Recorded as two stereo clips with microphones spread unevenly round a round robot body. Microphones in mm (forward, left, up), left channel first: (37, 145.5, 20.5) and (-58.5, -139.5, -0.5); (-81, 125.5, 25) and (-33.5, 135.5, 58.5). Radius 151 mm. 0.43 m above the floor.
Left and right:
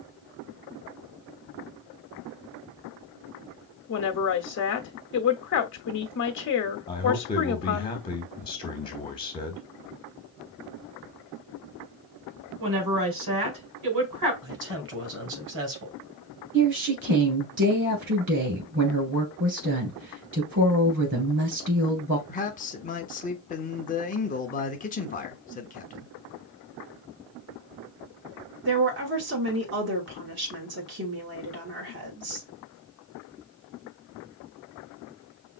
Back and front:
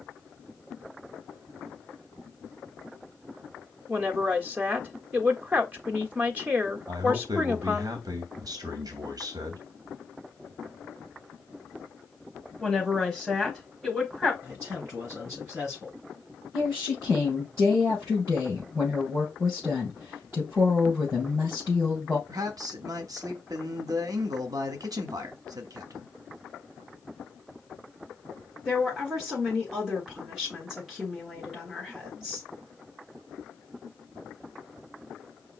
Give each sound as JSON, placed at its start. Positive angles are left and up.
{"t": 3.9, "sound": "a woman speaking", "azimuth_deg": 105, "distance_m": 0.9}
{"t": 6.9, "sound": "a man speaking", "azimuth_deg": 0, "distance_m": 0.9}
{"t": 12.6, "sound": "a woman speaking", "azimuth_deg": -85, "distance_m": 3.5}
{"t": 14.4, "sound": "a man speaking", "azimuth_deg": -60, "distance_m": 1.9}
{"t": 16.5, "sound": "a woman speaking", "azimuth_deg": -60, "distance_m": 3.0}
{"t": 22.3, "sound": "a man speaking", "azimuth_deg": 20, "distance_m": 1.0}
{"t": 28.6, "sound": "a woman speaking", "azimuth_deg": -110, "distance_m": 1.6}